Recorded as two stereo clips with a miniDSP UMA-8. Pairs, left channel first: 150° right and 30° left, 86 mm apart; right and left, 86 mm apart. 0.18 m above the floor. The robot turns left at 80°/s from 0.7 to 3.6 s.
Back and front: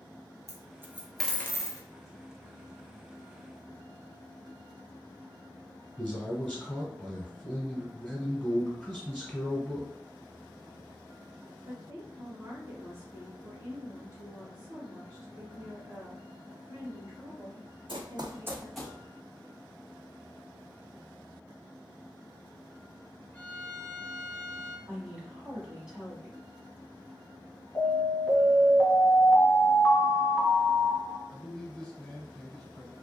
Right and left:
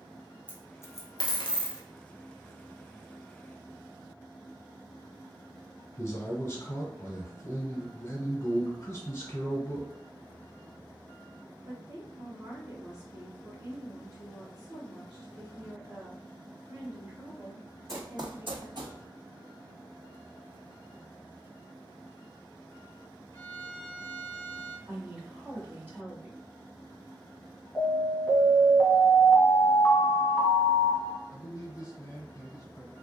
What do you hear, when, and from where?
0.5 s a dropped coin: 25° right, 0.6 m; by 1.8 s 115° right, 0.6 m
6.0 s a man speaking: 90° right, 1.3 m
11.7 s a woman speaking: 105° left, 1.4 m
17.9 s running footsteps: 35° left, 0.7 m; by 19.0 s 130° left, 0.8 m
23.3 s a violin: 85° right, 1.7 m
24.9 s a woman speaking: 90° left, 1.1 m
27.8 s an alarm: 120° right, 1.3 m
31.3 s a man speaking: 75° right, 1.3 m